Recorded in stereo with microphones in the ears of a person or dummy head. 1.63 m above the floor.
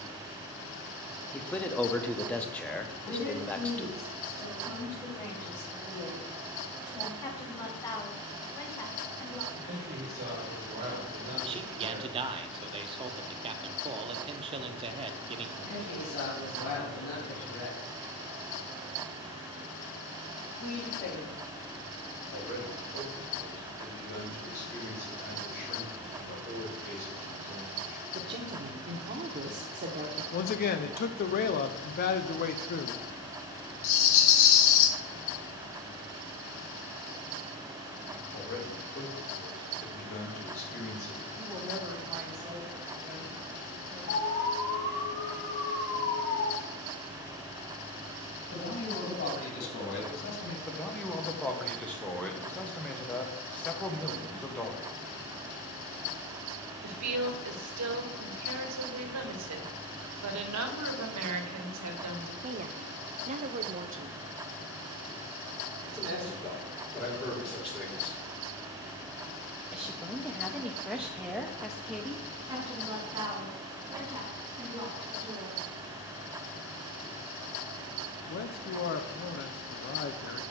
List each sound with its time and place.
1.3 s a man speaking: 5° left (ahead or behind), 0.8 m
3.0 s a woman speaking: 15° left (ahead or behind), 4.5 m
7.2 s a woman speaking: 15° left (ahead or behind), 1.7 m
9.5 s a man speaking: 45° right (ahead or behind), 1.6 m
11.4 s a man speaking: 25° right (ahead or behind), 0.9 m
15.6 s a man speaking: 75° left (ahead or behind), 3 m
20.5 s a woman speaking: 50° left (ahead or behind), 4 m
22.3 s a man speaking: 55° left (ahead or behind), 4.5 m
28.1 s a woman speaking: 40° right (ahead or behind), 1.1 m
30.3 s a man speaking: 45° left (ahead or behind), 0.5 m
33.8 s a rattle: 70° left (ahead or behind), 1.1 m
38.3 s a man speaking: 45° left (ahead or behind), 3 m
41.4 s a woman speaking: 10° right (ahead or behind), 1.5 m
44.1 s an alarm: 55° left (ahead or behind), 3 m
48.5 s a man speaking: 70° left (ahead or behind), 3.5 m
50.6 s a man speaking: 5° left (ahead or behind), 1.2 m
56.8 s a woman speaking: 80° right, 1.4 m
62.4 s a woman speaking: 35° right (ahead or behind), 0.6 m
65.9 s a man speaking: 5° left (ahead or behind), 5 m
69.7 s a woman speaking: centre (ahead or behind), 0.7 m
72.5 s a woman speaking: 20° right (ahead or behind), 3 m
78.3 s a man speaking: 45° left (ahead or behind), 0.6 m